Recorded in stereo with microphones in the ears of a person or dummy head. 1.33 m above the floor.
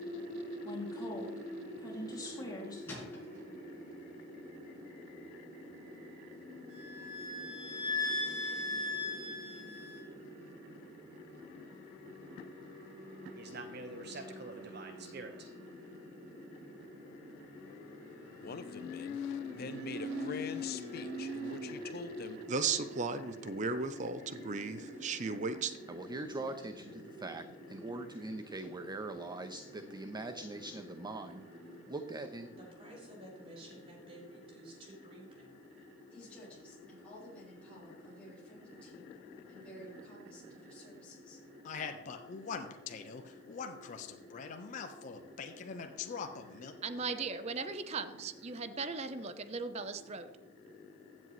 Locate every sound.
0.7 s a woman speaking: 15° left (ahead or behind), 2.5 m
2.9 s a thud: 15° left (ahead or behind), 6 m
6.7 s a flute: 40° right (ahead or behind), 4 m
13.3 s a man speaking: 60° right (ahead or behind), 1.2 m
18.4 s a man speaking: 50° left (ahead or behind), 0.6 m
22.5 s a man speaking: 35° right (ahead or behind), 0.6 m
25.9 s a man speaking: 30° right (ahead or behind), 0.9 m
32.6 s a woman speaking: 30° right (ahead or behind), 6 m
36.1 s a woman speaking: 10° left (ahead or behind), 6 m
41.6 s a man speaking: 50° left (ahead or behind), 1.0 m
46.8 s a woman speaking: 35° right (ahead or behind), 0.8 m